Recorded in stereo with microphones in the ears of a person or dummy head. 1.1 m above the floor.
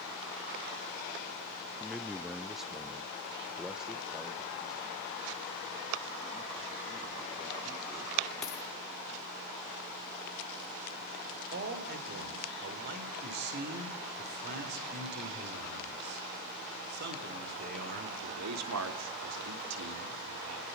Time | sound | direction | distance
1.8 | a man speaking | centre (ahead or behind) | 0.8 m
8.4 | a dropped coin | centre (ahead or behind) | 0.7 m
11.5 | a man speaking | 45° right (ahead or behind) | 3.5 m
18.2 | a man speaking | 75° right (ahead or behind) | 3 m